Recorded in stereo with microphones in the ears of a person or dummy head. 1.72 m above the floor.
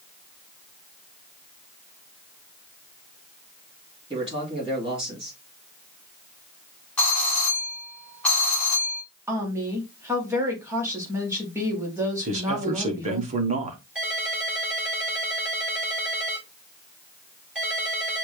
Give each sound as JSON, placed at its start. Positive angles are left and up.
{"t": 4.1, "sound": "a man speaking", "side_deg": -30, "distance_m": 3.0}
{"t": 7.0, "sound": "a doorbell", "side_deg": 5, "distance_m": 1.7}
{"t": 9.3, "sound": "a woman speaking", "side_deg": -15, "distance_m": 1.6}
{"t": 12.2, "sound": "a man speaking", "side_deg": -40, "distance_m": 1.1}
{"t": 13.9, "sound": "a ringtone", "side_deg": -10, "distance_m": 5.0}